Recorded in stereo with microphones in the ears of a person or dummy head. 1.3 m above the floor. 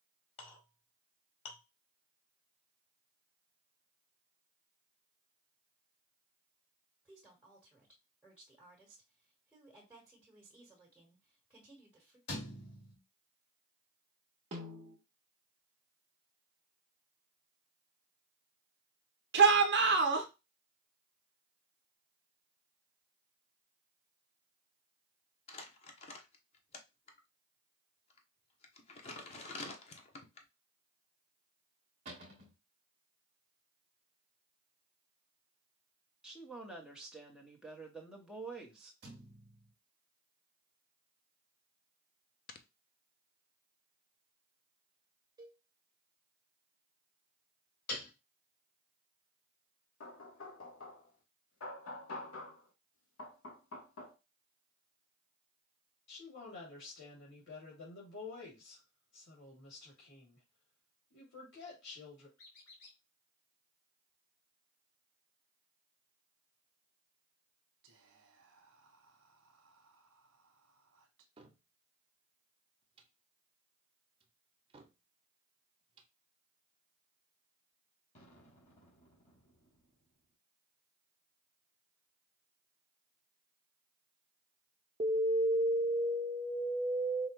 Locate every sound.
0.4 s a clink: 35° left (ahead or behind), 1.8 m
7.0 s a woman speaking: 5° right (ahead or behind), 1.4 m
12.3 s a thud: 60° left (ahead or behind), 2 m
14.5 s a snare drum: 30° right (ahead or behind), 1.2 m
19.3 s a shout: 50° right (ahead or behind), 0.8 m
25.5 s crumpling: 35° left (ahead or behind), 1.0 m
32.0 s a cupboard door: 35° right (ahead or behind), 1.3 m
36.2 s a woman speaking: centre (ahead or behind), 1.0 m
39.0 s a thud: 40° right (ahead or behind), 1.5 m
42.5 s snoring: 55° left (ahead or behind), 0.7 m
45.4 s a cowbell: 20° right (ahead or behind), 0.6 m
47.9 s a piano: 55° left (ahead or behind), 2.5 m
50.0 s knocking: 90° left, 0.9 m
56.1 s a woman speaking: 70° left (ahead or behind), 2.5 m
62.4 s a squeak: 55° left (ahead or behind), 3 m
67.8 s whispering: 80° right, 1.1 m
71.4 s a cupboard door: 25° right (ahead or behind), 0.5 m
78.2 s an explosion: 35° left (ahead or behind), 2 m
85.0 s an alarm: 20° right (ahead or behind), 0.5 m